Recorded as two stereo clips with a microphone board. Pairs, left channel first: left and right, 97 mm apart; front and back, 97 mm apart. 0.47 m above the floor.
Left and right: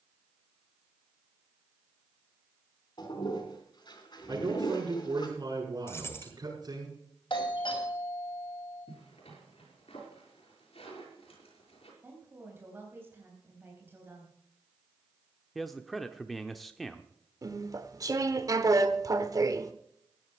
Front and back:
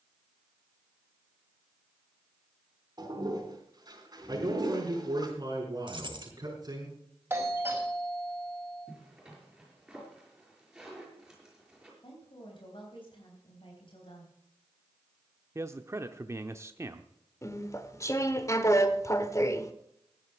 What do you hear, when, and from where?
3.0 s a toilet flushing: 130° left, 3.5 m
4.3 s a man speaking: 135° right, 5.5 m
5.9 s keys jangling: 150° left, 1.6 m
7.3 s a doorbell: 115° left, 4 m
8.9 s a zipper: 95° left, 6 m
12.0 s a woman speaking: 25° right, 3.5 m
15.6 s a man speaking: straight behind, 0.7 m
17.4 s chewing: 50° right, 1.0 m